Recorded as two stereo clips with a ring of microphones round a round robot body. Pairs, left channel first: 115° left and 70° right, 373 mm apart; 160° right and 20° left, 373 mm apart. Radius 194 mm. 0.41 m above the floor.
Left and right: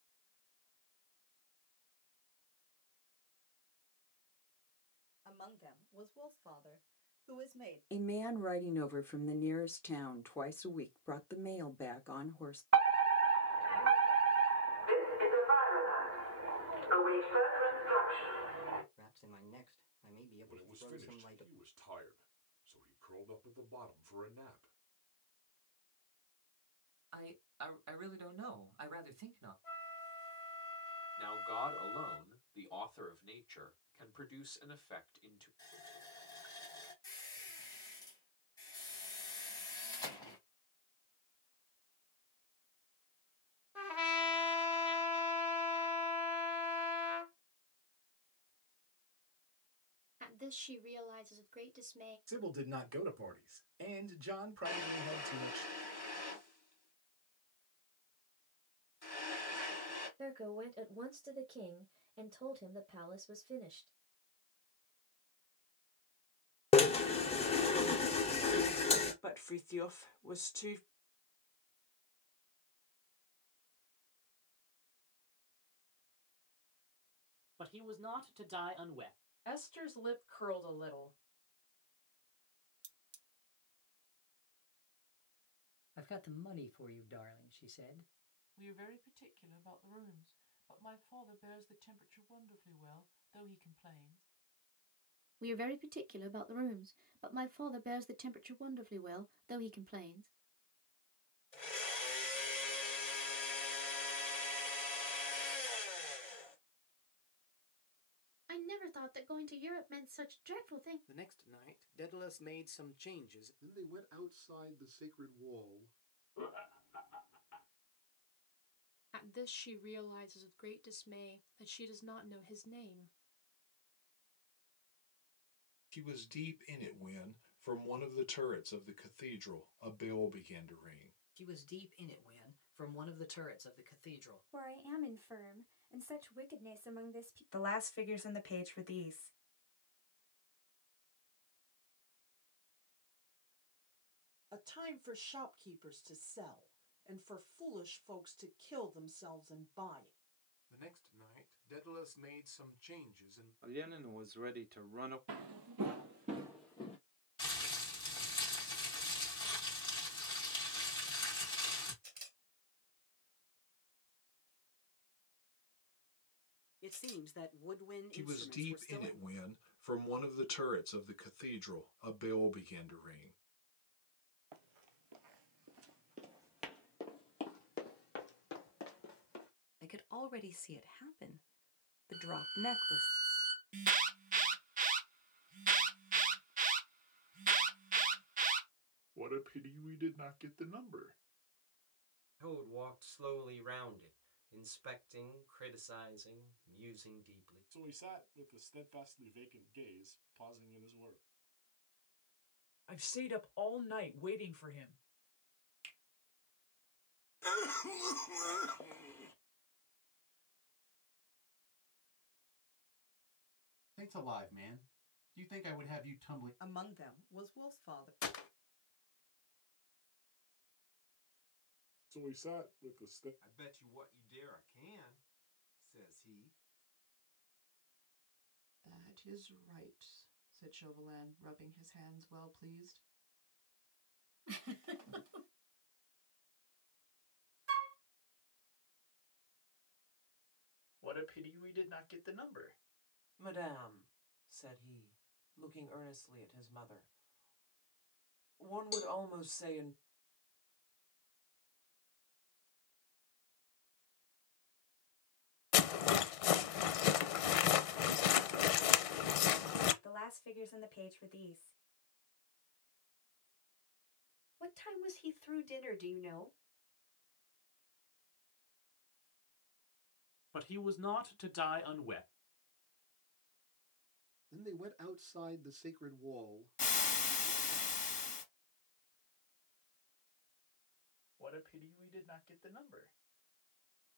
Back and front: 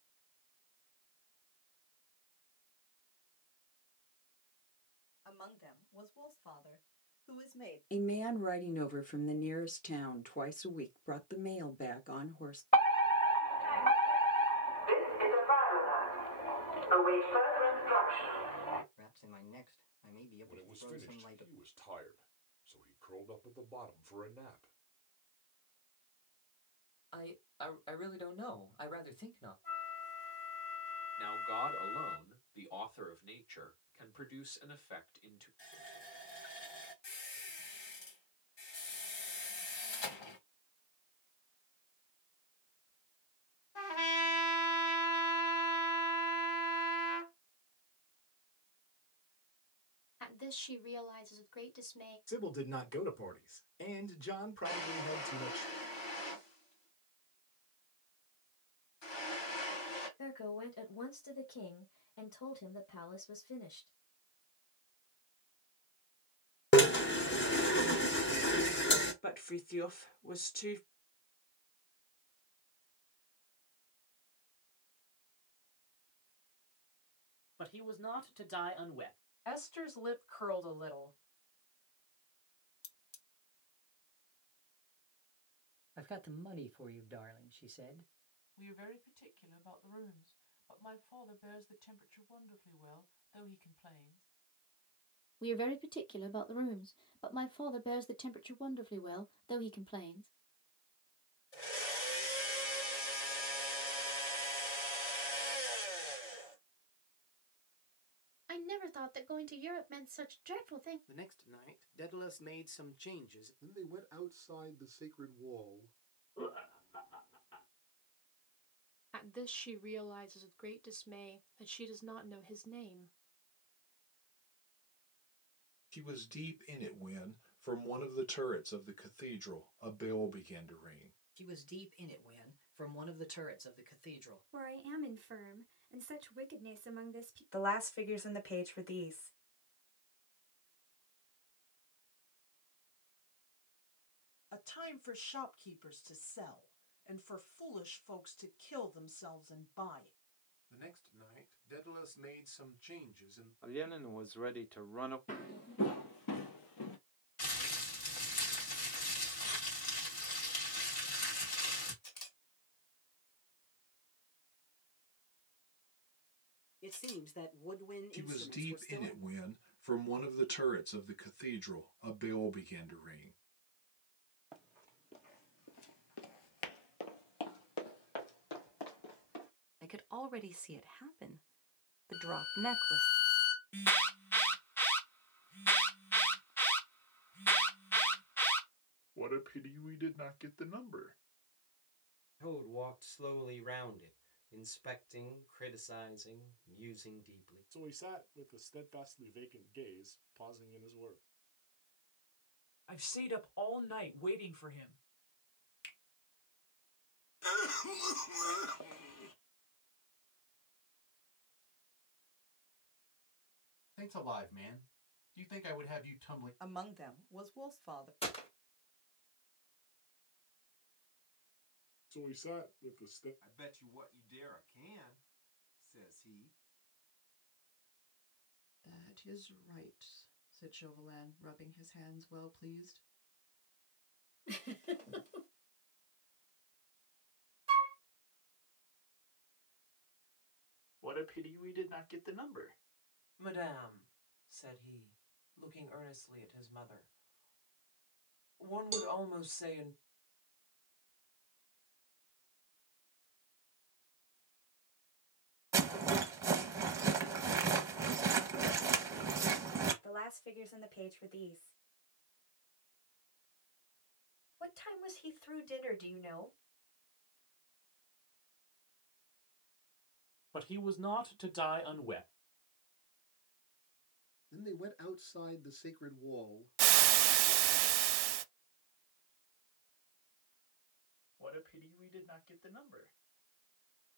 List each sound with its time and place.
5.2 s a woman speaking: straight behind, 1.8 m; by 7.8 s 100° right, 1.5 m
7.9 s a woman speaking: 175° right, 1.0 m
12.7 s a fire alarm: 105° right, 2.5 m
19.0 s a man speaking: 175° right, 1.7 m
20.5 s a man speaking: 75° right, 1.3 m
27.1 s a man speaking: 85° right, 1.5 m
29.6 s a flute: 170° left, 2.5 m
31.2 s a man speaking: 170° right, 2 m
35.6 s a running tap: 170° right, 2 m
37.0 s a squeak: 170° right, 1.4 m
43.8 s a trumpet: 155° right, 1.6 m
50.2 s a woman speaking: 135° right, 1.7 m
52.3 s a man speaking: 110° right, 1.7 m
54.6 s a drawer: straight behind, 2.5 m
60.2 s a woman speaking: 140° right, 1.3 m
66.7 s a drill: 170° left, 0.9 m
69.2 s a woman speaking: 175° right, 1.2 m
77.6 s a man speaking: 130° right, 1.7 m
79.5 s a woman speaking: straight behind, 2.5 m
82.8 s cutlery clinking: 120° right, 0.6 m
86.0 s a man speaking: 105° left, 0.9 m
88.6 s a woman speaking: 175° right, 3 m
95.4 s a woman speaking: 95° right, 0.9 m
101.5 s a blender: 175° right, 2.5 m
108.5 s a woman speaking: 25° right, 1.2 m
111.1 s a man speaking: 160° left, 0.9 m
113.6 s a man speaking: 55° right, 1.4 m
116.4 s laughter: 130° left, 1.8 m
119.1 s a woman speaking: 120° left, 0.9 m
125.9 s a man speaking: 135° left, 2 m
131.4 s a man speaking: 140° left, 1.9 m
134.5 s a woman speaking: 10° left, 1.2 m
137.5 s a woman speaking: 155° left, 1.8 m
144.5 s a woman speaking: 145° right, 1.4 m
150.7 s a man speaking: 150° left, 2.5 m
153.6 s a man speaking: 75° right, 0.8 m
155.3 s footsteps: 90° right, 0.8 m; by 157.0 s straight behind, 0.6 m
157.4 s crumpling: 170° right, 2 m
162.0 s a camera shutter: 130° right, 1.9 m
166.8 s a man speaking: 145° left, 0.9 m
168.1 s a man speaking: 140° left, 1.9 m
174.5 s running footsteps: 65° right, 0.9 m; by 179.5 s 165° left, 2.0 m
179.8 s a woman speaking: 105° left, 0.8 m
182.1 s a violin: 155° right, 1.0 m
183.7 s an alarm: 85° right, 0.5 m
189.2 s a man speaking: 120° right, 1.3 m
192.4 s a man speaking: 90° right, 2 m
197.7 s a man speaking: 55° right, 1.1 m
202.9 s a woman speaking: 160° left, 1.5 m
205.8 s a finger snap: 125° right, 1.0 m
207.4 s a cough: 165° right, 0.9 m
214.0 s a man speaking: 170° right, 3 m
216.6 s a woman speaking: 110° left, 1.1 m
218.2 s a gunshot: 135° left, 1.1 m
222.1 s a man speaking: 145° right, 1.0 m
223.4 s a man speaking: straight behind, 3 m
228.8 s a woman speaking: 100° right, 2.0 m
234.5 s a giggle: 95° right, 1.6 m
237.7 s a flute: 45° right, 0.7 m
241.0 s a man speaking: 165° left, 2.5 m
243.4 s a woman speaking: straight behind, 2.5 m
248.9 s a cowbell: 75° left, 1.1 m
255.7 s a rattle: 105° left, 0.6 m
260.0 s a woman speaking: 160° left, 1.6 m
264.6 s a woman speaking: 175° right, 2.5 m
270.5 s a man speaking: 130° left, 1.2 m
274.5 s a man speaking: 125° right, 1.2 m
276.8 s frying: 40° left, 0.5 m
281.4 s a man speaking: straight behind, 3 m